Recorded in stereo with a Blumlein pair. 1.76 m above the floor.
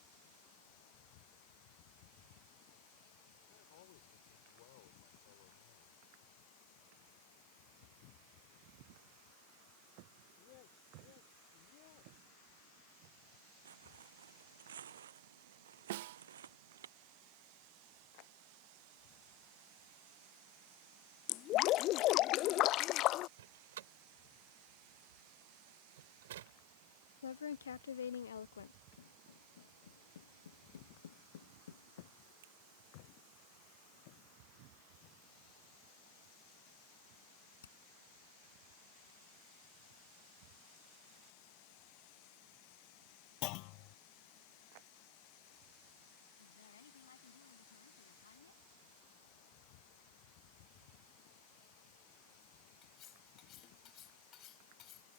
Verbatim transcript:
I always get to dwell with my fellow man. Yes, yes, yes! Clever and captivating eloquence.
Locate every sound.
3.5 s a man speaking: 55° left
10.4 s a man speaking: 45° left
13.7 s footsteps: 65° right
15.9 s a snare drum: 55° right
21.3 s dripping: 35° left
23.4 s a door slam: 60° right
27.2 s a woman speaking: 65° left
29.0 s footsteps: 65° left
32.4 s a finger snap: 60° right
37.6 s hammering: 65° left
43.4 s a clunk: 45° left
46.4 s a woman speaking: 65° left
52.8 s cutlery clinking: 35° left